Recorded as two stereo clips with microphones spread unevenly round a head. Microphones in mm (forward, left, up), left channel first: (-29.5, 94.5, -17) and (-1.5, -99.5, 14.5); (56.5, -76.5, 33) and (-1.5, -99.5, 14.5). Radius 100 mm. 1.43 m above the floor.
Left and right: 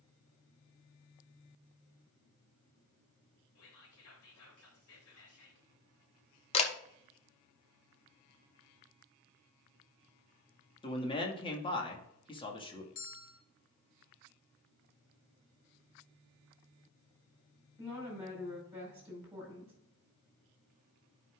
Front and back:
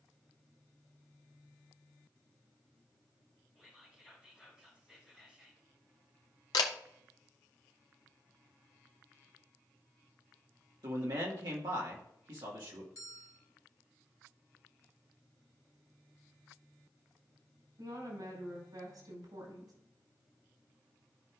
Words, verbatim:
So when the man came by, he saw the shoe. Not a matter of vast importance.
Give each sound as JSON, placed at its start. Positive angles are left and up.
{"t": 3.5, "sound": "whispering", "azimuth_deg": 105, "distance_m": 3.5}
{"t": 6.5, "sound": "a camera shutter", "azimuth_deg": 45, "distance_m": 0.9}
{"t": 10.8, "sound": "a man speaking", "azimuth_deg": 165, "distance_m": 1.8}
{"t": 12.9, "sound": "a bell", "azimuth_deg": 45, "distance_m": 1.8}
{"t": 17.8, "sound": "a woman speaking", "azimuth_deg": -160, "distance_m": 4.5}